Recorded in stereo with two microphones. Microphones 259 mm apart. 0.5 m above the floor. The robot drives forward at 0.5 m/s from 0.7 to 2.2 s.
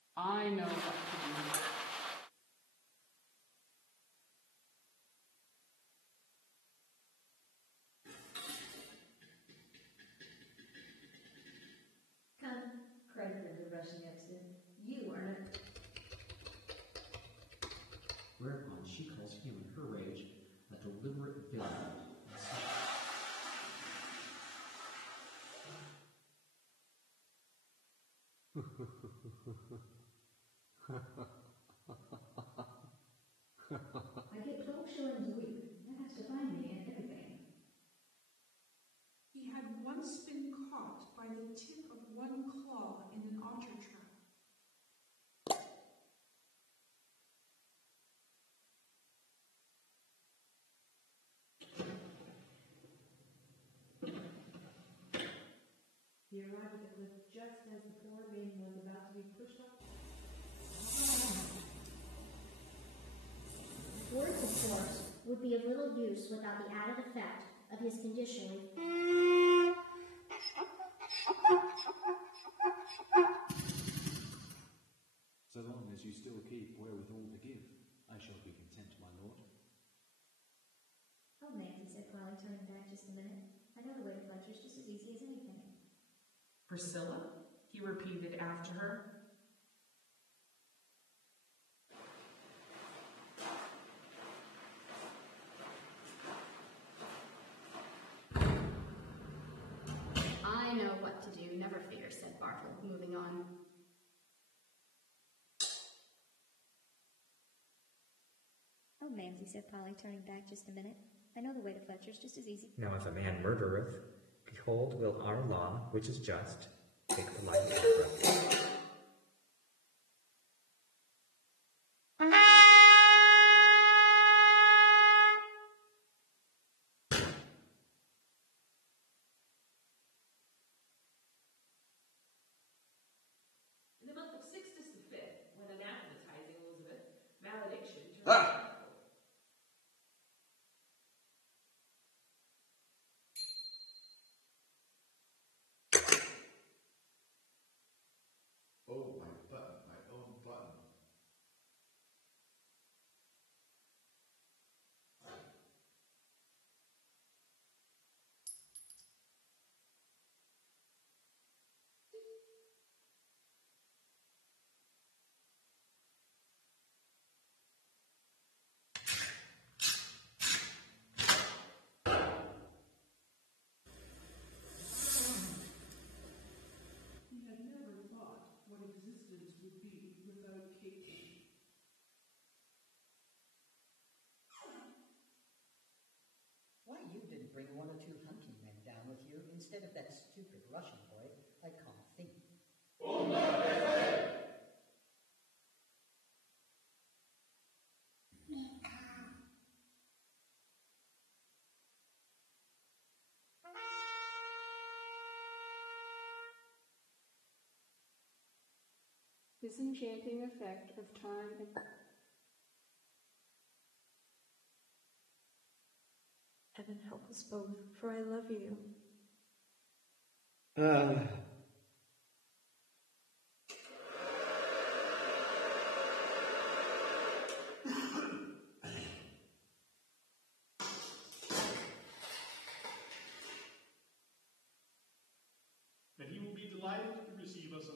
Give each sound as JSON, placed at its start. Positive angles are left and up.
{"t": 0.2, "sound": "a woman speaking", "side_deg": 5, "distance_m": 3.5}
{"t": 1.5, "sound": "dishes clattering", "side_deg": -75, "distance_m": 2.0}
{"t": 8.1, "sound": "dishes clattering", "side_deg": -55, "distance_m": 4.5}
{"t": 12.4, "sound": "a woman speaking", "side_deg": 85, "distance_m": 8.5}
{"t": 15.5, "sound": "typing on a keyboard", "side_deg": 55, "distance_m": 1.2}
{"t": 18.4, "sound": "a man speaking", "side_deg": 60, "distance_m": 4.0}
{"t": 21.6, "sound": "a toilet flushing", "side_deg": 0, "distance_m": 8.5}
{"t": 28.6, "sound": "laughter", "side_deg": -25, "distance_m": 0.8}
{"t": 34.3, "sound": "a woman speaking", "side_deg": 75, "distance_m": 5.0}
{"t": 39.3, "sound": "a woman speaking", "side_deg": -70, "distance_m": 4.0}
{"t": 45.5, "sound": "a pop", "side_deg": 20, "distance_m": 0.7}
{"t": 51.6, "sound": "a drawer", "side_deg": -75, "distance_m": 3.5}
{"t": 56.3, "sound": "a woman speaking", "side_deg": 40, "distance_m": 4.5}
{"t": 59.8, "sound": "a zipper", "side_deg": 25, "distance_m": 2.5}
{"t": 64.1, "sound": "a woman speaking", "side_deg": 50, "distance_m": 8.0}
{"t": 68.8, "sound": "a shout", "side_deg": -30, "distance_m": 1.1}
{"t": 73.5, "sound": "a drill", "side_deg": -55, "distance_m": 5.0}
{"t": 75.5, "sound": "a man speaking", "side_deg": 25, "distance_m": 1.3}
{"t": 81.4, "sound": "a woman speaking", "side_deg": 15, "distance_m": 6.0}
{"t": 86.7, "sound": "a woman speaking", "side_deg": 70, "distance_m": 3.0}
{"t": 91.9, "sound": "footsteps", "side_deg": 45, "distance_m": 8.0}
{"t": 98.3, "sound": "a door slam", "side_deg": 80, "distance_m": 3.5}
{"t": 100.4, "sound": "a woman speaking", "side_deg": -60, "distance_m": 2.5}
{"t": 105.6, "sound": "breaking glass", "side_deg": 55, "distance_m": 2.0}
{"t": 109.0, "sound": "a woman speaking", "side_deg": 30, "distance_m": 0.8}
{"t": 112.8, "sound": "a man speaking", "side_deg": -50, "distance_m": 1.3}
{"t": 117.1, "sound": "a chime", "side_deg": 40, "distance_m": 1.9}
{"t": 122.2, "sound": "a trumpet", "side_deg": -50, "distance_m": 0.5}
{"t": 127.1, "sound": "a gunshot", "side_deg": 60, "distance_m": 0.5}
{"t": 134.0, "sound": "a woman speaking", "side_deg": 85, "distance_m": 8.5}
{"t": 138.3, "sound": "a shout", "side_deg": 15, "distance_m": 1.1}
{"t": 143.3, "sound": "a bicycle bell", "side_deg": 45, "distance_m": 7.5}
{"t": 145.9, "sound": "a camera shutter", "side_deg": 60, "distance_m": 0.7}
{"t": 148.9, "sound": "a man speaking", "side_deg": 45, "distance_m": 5.5}
{"t": 155.2, "sound": "a microwave", "side_deg": 15, "distance_m": 9.0}
{"t": 158.5, "sound": "a clink", "side_deg": -20, "distance_m": 1.7}
{"t": 162.1, "sound": "a cowbell", "side_deg": -15, "distance_m": 5.5}
{"t": 168.9, "sound": "tearing paper", "side_deg": -75, "distance_m": 1.4}
{"t": 172.1, "sound": "knocking", "side_deg": -70, "distance_m": 3.0}
{"t": 173.9, "sound": "a zipper", "side_deg": -50, "distance_m": 1.5}
{"t": 177.3, "sound": "a woman speaking", "side_deg": 45, "distance_m": 6.5}
{"t": 181.0, "sound": "whispering", "side_deg": 15, "distance_m": 2.0}
{"t": 184.5, "sound": "a cupboard door", "side_deg": 65, "distance_m": 6.0}
{"t": 186.9, "sound": "a man speaking", "side_deg": -30, "distance_m": 2.5}
{"t": 193.0, "sound": "a shout", "side_deg": 5, "distance_m": 2.5}
{"t": 198.3, "sound": "a child speaking", "side_deg": -45, "distance_m": 2.5}
{"t": 203.6, "sound": "a trumpet", "side_deg": -10, "distance_m": 0.9}
{"t": 209.6, "sound": "a woman speaking", "side_deg": 5, "distance_m": 1.0}
{"t": 211.8, "sound": "a clink", "side_deg": 20, "distance_m": 1.0}
{"t": 216.8, "sound": "a woman speaking", "side_deg": -5, "distance_m": 1.5}
{"t": 220.8, "sound": "laughter", "side_deg": -35, "distance_m": 0.9}
{"t": 223.7, "sound": "a hair dryer", "side_deg": 70, "distance_m": 3.0}
{"t": 227.8, "sound": "a cough", "side_deg": -15, "distance_m": 3.5}
{"t": 230.8, "sound": "a crack", "side_deg": 15, "distance_m": 7.0}
{"t": 236.2, "sound": "a man speaking", "side_deg": 0, "distance_m": 7.5}